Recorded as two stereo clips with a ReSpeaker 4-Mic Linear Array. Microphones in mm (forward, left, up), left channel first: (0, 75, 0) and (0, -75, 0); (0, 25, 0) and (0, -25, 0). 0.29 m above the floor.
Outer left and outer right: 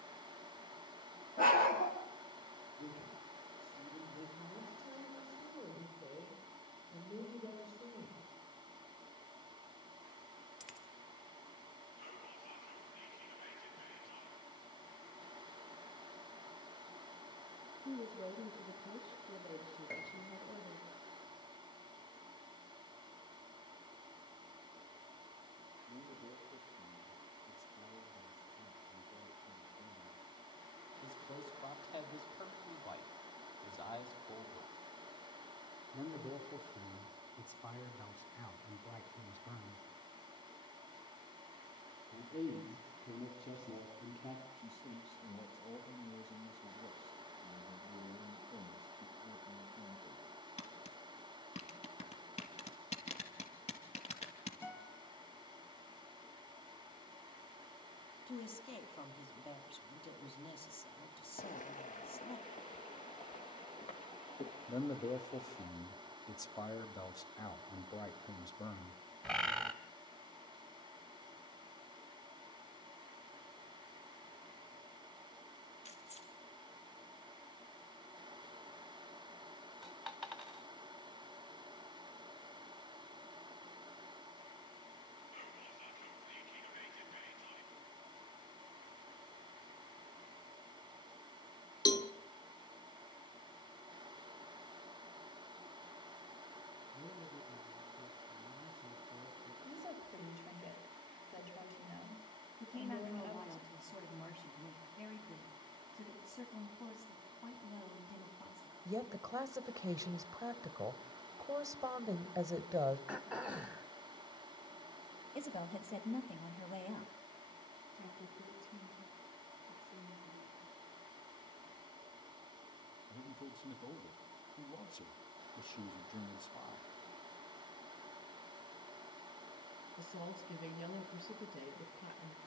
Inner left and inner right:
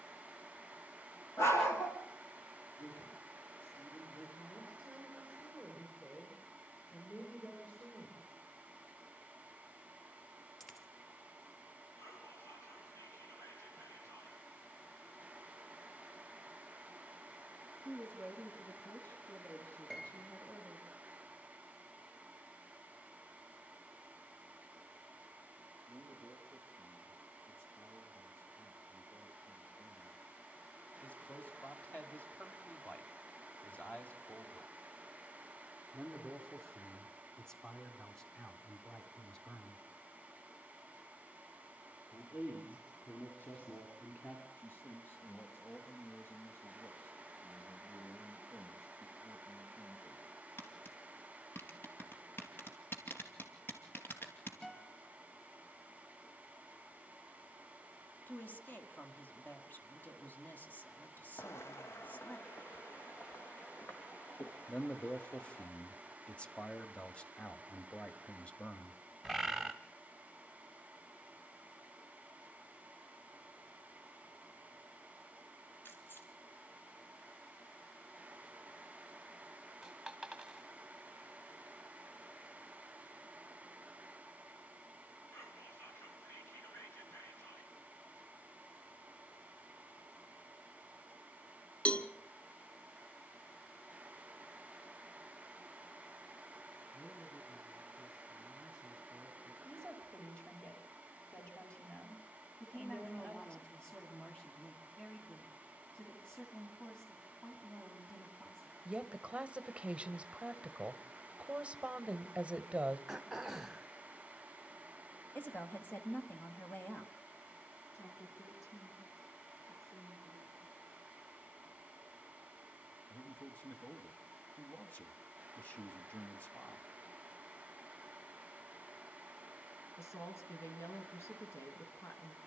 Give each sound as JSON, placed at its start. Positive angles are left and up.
{"t": 1.4, "sound": "a dog barking", "side_deg": 65, "distance_m": 7.0}
{"t": 2.8, "sound": "a man speaking", "side_deg": 40, "distance_m": 6.0}
{"t": 4.4, "sound": "a woman speaking", "side_deg": 30, "distance_m": 5.5}
{"t": 10.6, "sound": "a dropped coin", "side_deg": 0, "distance_m": 2.5}
{"t": 12.0, "sound": "whispering", "side_deg": 80, "distance_m": 9.0}
{"t": 17.9, "sound": "a woman speaking", "side_deg": 30, "distance_m": 3.0}
{"t": 19.9, "sound": "a piano", "side_deg": 10, "distance_m": 5.0}
{"t": 25.9, "sound": "a man speaking", "side_deg": 50, "distance_m": 4.5}
{"t": 31.0, "sound": "a man speaking", "side_deg": 30, "distance_m": 2.0}
{"t": 35.9, "sound": "a man speaking", "side_deg": 10, "distance_m": 3.0}
{"t": 42.1, "sound": "a man speaking", "side_deg": 40, "distance_m": 4.0}
{"t": 44.6, "sound": "a man speaking", "side_deg": 45, "distance_m": 1.7}
{"t": 50.6, "sound": "tapping", "side_deg": 45, "distance_m": 2.5}
{"t": 54.6, "sound": "a guitar", "side_deg": 15, "distance_m": 4.0}
{"t": 58.3, "sound": "a woman speaking", "side_deg": 40, "distance_m": 1.9}
{"t": 61.4, "sound": "footsteps", "side_deg": 60, "distance_m": 0.6}
{"t": 64.7, "sound": "a man speaking", "side_deg": 25, "distance_m": 1.0}
{"t": 69.2, "sound": "a bird", "side_deg": 5, "distance_m": 1.8}
{"t": 75.8, "sound": "keys jangling", "side_deg": 50, "distance_m": 2.5}
{"t": 79.8, "sound": "a dropped coin", "side_deg": 0, "distance_m": 1.5}
{"t": 85.3, "sound": "whispering", "side_deg": 50, "distance_m": 5.0}
{"t": 91.8, "sound": "a cowbell", "side_deg": 25, "distance_m": 0.9}
{"t": 96.9, "sound": "a man speaking", "side_deg": 15, "distance_m": 5.0}
{"t": 99.6, "sound": "a woman speaking", "side_deg": 20, "distance_m": 4.5}
{"t": 102.6, "sound": "a woman speaking", "side_deg": 20, "distance_m": 3.0}
{"t": 108.8, "sound": "a woman speaking", "side_deg": -20, "distance_m": 1.0}
{"t": 113.1, "sound": "throat clearing", "side_deg": -10, "distance_m": 1.1}
{"t": 115.3, "sound": "a woman speaking", "side_deg": 40, "distance_m": 2.0}
{"t": 117.9, "sound": "a woman speaking", "side_deg": 75, "distance_m": 6.5}
{"t": 123.1, "sound": "a man speaking", "side_deg": 30, "distance_m": 1.5}
{"t": 130.0, "sound": "a woman speaking", "side_deg": 65, "distance_m": 3.0}